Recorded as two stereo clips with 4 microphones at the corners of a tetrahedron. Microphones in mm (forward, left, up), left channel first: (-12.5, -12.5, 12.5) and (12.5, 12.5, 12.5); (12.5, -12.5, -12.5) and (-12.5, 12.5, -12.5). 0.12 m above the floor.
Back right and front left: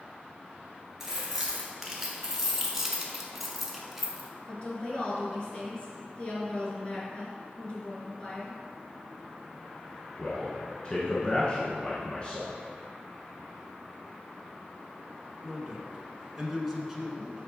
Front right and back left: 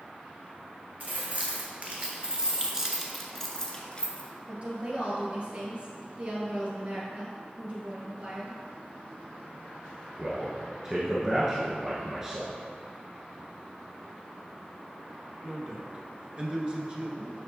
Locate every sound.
1.0 s keys jangling: 120° left, 1.8 m; by 4.3 s 45° right, 1.3 m
4.5 s a woman speaking: 175° left, 1.7 m
10.2 s a man speaking: 165° right, 1.2 m
15.4 s a man speaking: 125° left, 1.2 m